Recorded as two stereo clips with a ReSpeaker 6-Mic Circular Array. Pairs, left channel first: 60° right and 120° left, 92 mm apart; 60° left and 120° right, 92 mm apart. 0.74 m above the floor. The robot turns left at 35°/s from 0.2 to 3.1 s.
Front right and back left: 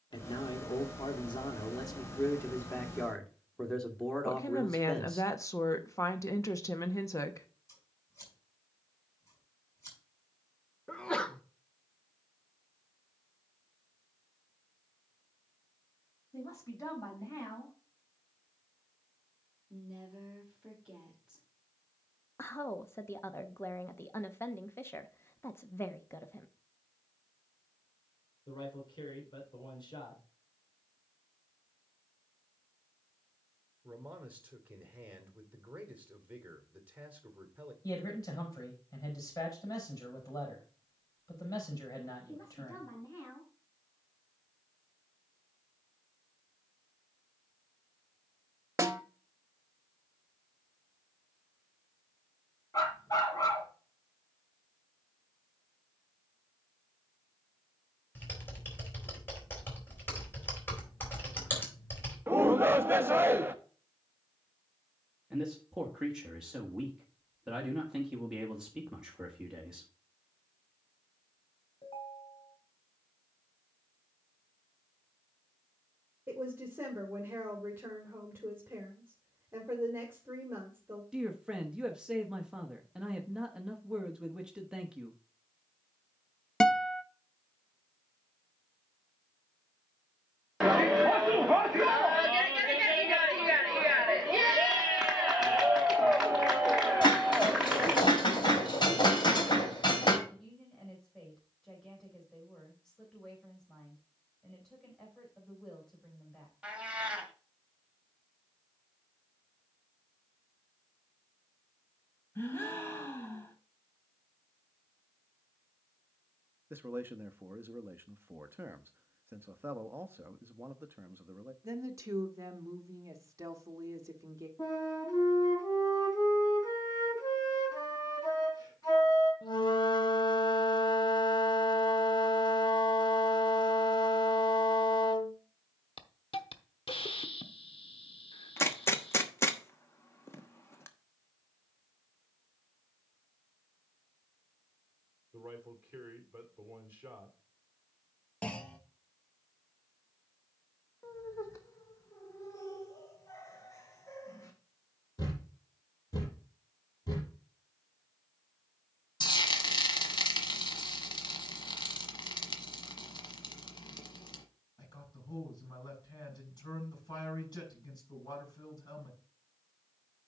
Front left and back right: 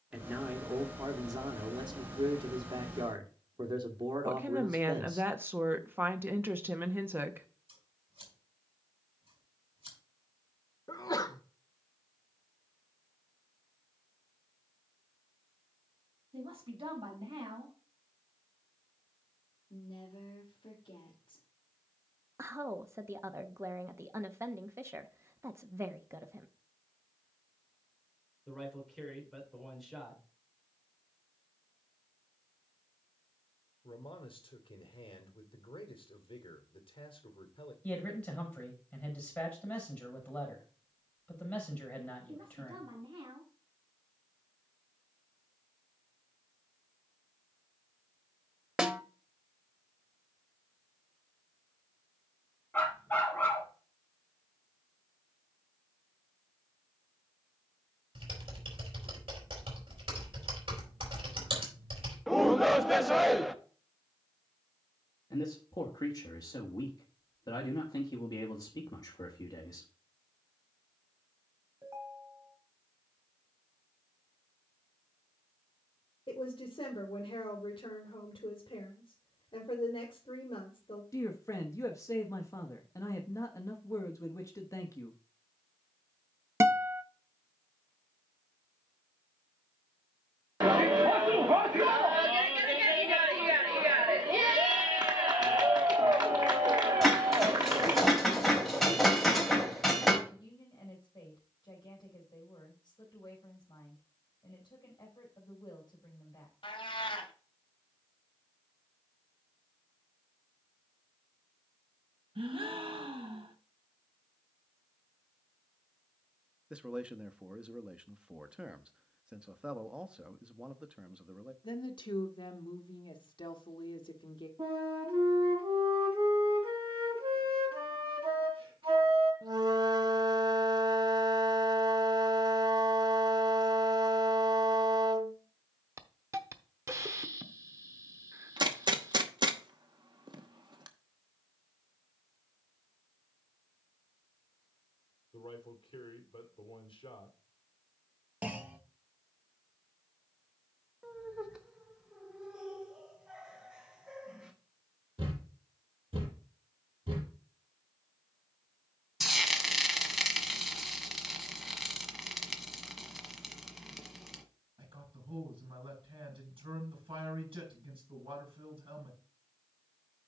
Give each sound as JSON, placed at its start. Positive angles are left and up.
{"t": 0.1, "sound": "a man speaking", "azimuth_deg": -40, "distance_m": 1.9}
{"t": 4.2, "sound": "a woman speaking", "azimuth_deg": -70, "distance_m": 0.9}
{"t": 7.7, "sound": "scissors", "azimuth_deg": -115, "distance_m": 5.5}
{"t": 10.9, "sound": "a sneeze", "azimuth_deg": 20, "distance_m": 1.0}
{"t": 16.3, "sound": "a woman speaking", "azimuth_deg": -115, "distance_m": 4.5}
{"t": 19.7, "sound": "a woman speaking", "azimuth_deg": 35, "distance_m": 2.5}
{"t": 22.4, "sound": "a woman speaking", "azimuth_deg": -95, "distance_m": 0.9}
{"t": 28.5, "sound": "a man speaking", "azimuth_deg": -30, "distance_m": 2.5}
{"t": 33.8, "sound": "a man speaking", "azimuth_deg": 50, "distance_m": 2.5}
{"t": 37.8, "sound": "a man speaking", "azimuth_deg": -10, "distance_m": 4.0}
{"t": 42.3, "sound": "a woman speaking", "azimuth_deg": -110, "distance_m": 4.5}
{"t": 48.8, "sound": "a snare drum", "azimuth_deg": 165, "distance_m": 1.2}
{"t": 52.7, "sound": "a dog barking", "azimuth_deg": -10, "distance_m": 2.5}
{"t": 58.1, "sound": "typing on a keyboard", "azimuth_deg": -125, "distance_m": 5.0}
{"t": 62.3, "sound": "a shout", "azimuth_deg": 150, "distance_m": 0.7}
{"t": 65.3, "sound": "a man speaking", "azimuth_deg": 40, "distance_m": 1.5}
{"t": 71.8, "sound": "a ringtone", "azimuth_deg": -55, "distance_m": 2.5}
{"t": 76.3, "sound": "a woman speaking", "azimuth_deg": 55, "distance_m": 2.0}
{"t": 81.1, "sound": "a man speaking", "azimuth_deg": 45, "distance_m": 1.1}
{"t": 86.6, "sound": "a guitar", "azimuth_deg": -135, "distance_m": 1.0}
{"t": 90.6, "sound": "a shout", "azimuth_deg": -160, "distance_m": 1.2}
{"t": 97.0, "sound": "dishes clattering", "azimuth_deg": -25, "distance_m": 3.0}
{"t": 100.3, "sound": "a woman speaking", "azimuth_deg": 25, "distance_m": 3.5}
{"t": 106.6, "sound": "a cat meowing", "azimuth_deg": 40, "distance_m": 1.9}
{"t": 112.3, "sound": "a gasp", "azimuth_deg": -125, "distance_m": 1.5}
{"t": 116.7, "sound": "a man speaking", "azimuth_deg": 170, "distance_m": 0.7}
{"t": 121.6, "sound": "a woman speaking", "azimuth_deg": 70, "distance_m": 1.2}
{"t": 124.6, "sound": "a flute", "azimuth_deg": -105, "distance_m": 5.0}
{"t": 129.4, "sound": "a flute", "azimuth_deg": -85, "distance_m": 0.7}
{"t": 136.0, "sound": "a hiss", "azimuth_deg": -60, "distance_m": 0.8}
{"t": 138.6, "sound": "a gunshot", "azimuth_deg": -115, "distance_m": 0.9}
{"t": 145.3, "sound": "a man speaking", "azimuth_deg": 55, "distance_m": 2.0}
{"t": 148.4, "sound": "a clunk", "azimuth_deg": -105, "distance_m": 1.1}
{"t": 151.0, "sound": "laughter", "azimuth_deg": -45, "distance_m": 1.1}
{"t": 155.2, "sound": "a thud", "azimuth_deg": -105, "distance_m": 5.5}
{"t": 159.2, "sound": "frying", "azimuth_deg": -30, "distance_m": 1.4}
{"t": 164.8, "sound": "a man speaking", "azimuth_deg": -100, "distance_m": 6.0}